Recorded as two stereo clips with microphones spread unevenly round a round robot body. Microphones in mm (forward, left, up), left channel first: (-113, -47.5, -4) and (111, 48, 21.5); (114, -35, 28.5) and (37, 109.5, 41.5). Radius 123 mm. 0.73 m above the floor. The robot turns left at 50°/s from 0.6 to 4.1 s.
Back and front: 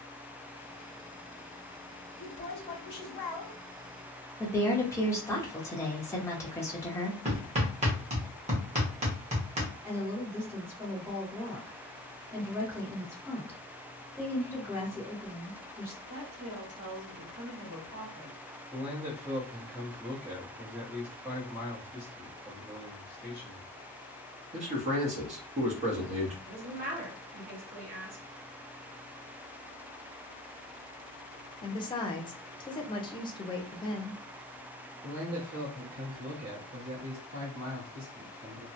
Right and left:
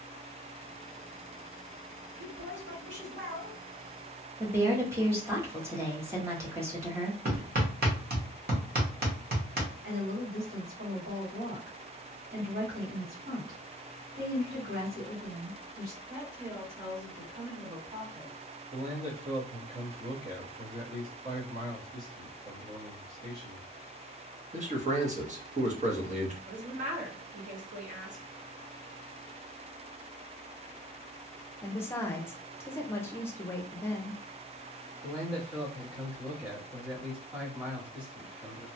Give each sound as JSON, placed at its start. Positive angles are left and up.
{"t": 2.2, "sound": "a woman speaking", "azimuth_deg": 175, "distance_m": 2.0}
{"t": 4.4, "sound": "a woman speaking", "azimuth_deg": 175, "distance_m": 0.8}
{"t": 7.2, "sound": "hammering", "azimuth_deg": 90, "distance_m": 1.3}
{"t": 9.8, "sound": "a woman speaking", "azimuth_deg": 105, "distance_m": 1.9}
{"t": 16.1, "sound": "a woman speaking", "azimuth_deg": 60, "distance_m": 1.4}
{"t": 18.7, "sound": "a man speaking", "azimuth_deg": 115, "distance_m": 1.1}
{"t": 24.5, "sound": "a man speaking", "azimuth_deg": 85, "distance_m": 1.0}
{"t": 26.5, "sound": "a woman speaking", "azimuth_deg": 80, "distance_m": 1.3}
{"t": 31.6, "sound": "a woman speaking", "azimuth_deg": -115, "distance_m": 0.5}
{"t": 35.0, "sound": "a man speaking", "azimuth_deg": 45, "distance_m": 1.5}